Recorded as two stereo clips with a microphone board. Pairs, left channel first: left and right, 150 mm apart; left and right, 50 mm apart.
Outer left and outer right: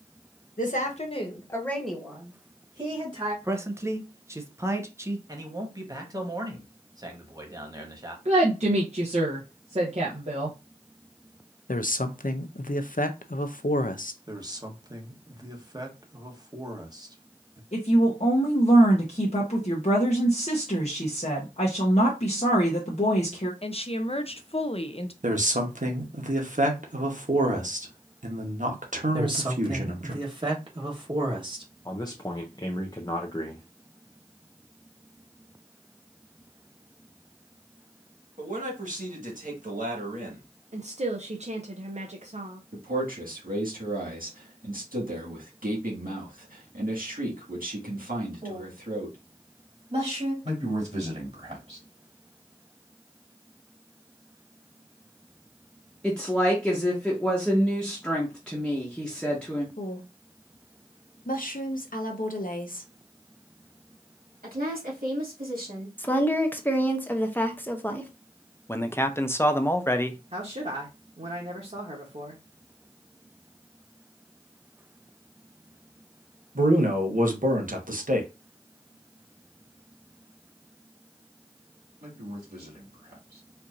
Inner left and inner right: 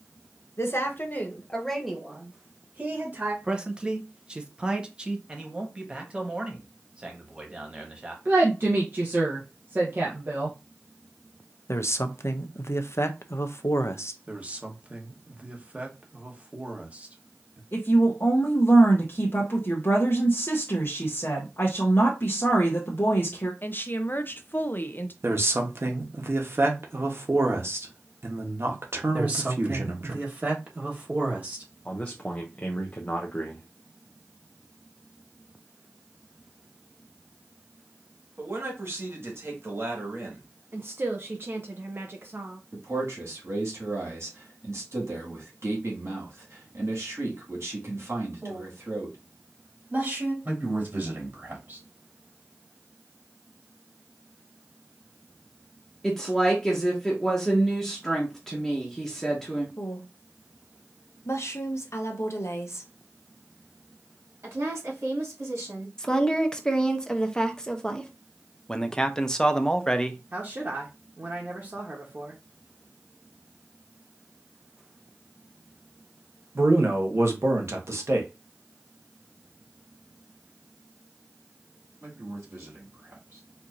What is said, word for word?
This afternoon, a rainy one. He had tired. Presently, she spied Cheat, and he won't be back till morning, sang the boy down there in the shaft. Glad to meet you, sir, said Captain Bill. There is something of the effect of a forest. There is something of the effect of a forest. If you will only learn to keep up with your brothers and sisters, she said, I shall not be sorry that the boy is care. And she emerged fully into. There is something of the effect of a forest in the nocturnal There's confusion of the effect of a forest. On this point, Amory could not agree. But when I proceeded to take the ladder in, and still she chanted her magic song, the portress raised her eyes and stood there with gaping mouth and a shriek which she confined oh. to her throat. Mushroom might be worth visiting, perhaps. It's like as if it was a new strength to me, he said to him. Oh. Mushrooms à la Bordelaise. At last a famous physician. Slender experience of the facts of life. When the captain saw them already. How should I, when I never saw her before? Bruno was burnt at the stake. Might be worth visiting, perhaps.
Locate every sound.
0.6 s a woman speaking: 65° left (ahead or behind), 1.2 m; by 3.3 s 35° right (ahead or behind), 2.0 m
3.4 s a man speaking: 20° right (ahead or behind), 0.6 m
5.3 s a man speaking: 25° right (ahead or behind), 1.1 m
8.2 s a woman speaking: 45° right (ahead or behind), 0.9 m
11.7 s a man speaking: 65° left (ahead or behind), 0.5 m
14.3 s a man speaking: 25° right (ahead or behind), 1.0 m
17.7 s a woman speaking: 45° left (ahead or behind), 0.9 m
23.6 s a woman speaking: 40° left (ahead or behind), 0.6 m
25.2 s a man speaking: 60° right (ahead or behind), 1.0 m
29.1 s a man speaking: 30° right (ahead or behind), 1.2 m
31.9 s a man speaking: 25° left (ahead or behind), 0.6 m
38.4 s a man speaking: 60° right (ahead or behind), 1.5 m
40.7 s a woman speaking: 50° right (ahead or behind), 0.5 m
42.7 s a man speaking: 70° right (ahead or behind), 1.8 m
48.4 s a woman speaking: 45° right (ahead or behind), 2.5 m
50.4 s a man speaking: 45° right (ahead or behind), 2.5 m
56.0 s a woman speaking: 5° left (ahead or behind), 0.9 m
59.8 s a woman speaking: 70° left (ahead or behind), 0.9 m
64.4 s a woman speaking: 75° right (ahead or behind), 2 m
66.0 s a woman speaking: 10° left (ahead or behind), 0.7 m
68.7 s a man speaking: 15° left (ahead or behind), 0.5 m
70.3 s a man speaking: 45° right (ahead or behind), 1.0 m
76.5 s a man speaking: 65° right (ahead or behind), 1.0 m
82.0 s a man speaking: 85° right, 2.5 m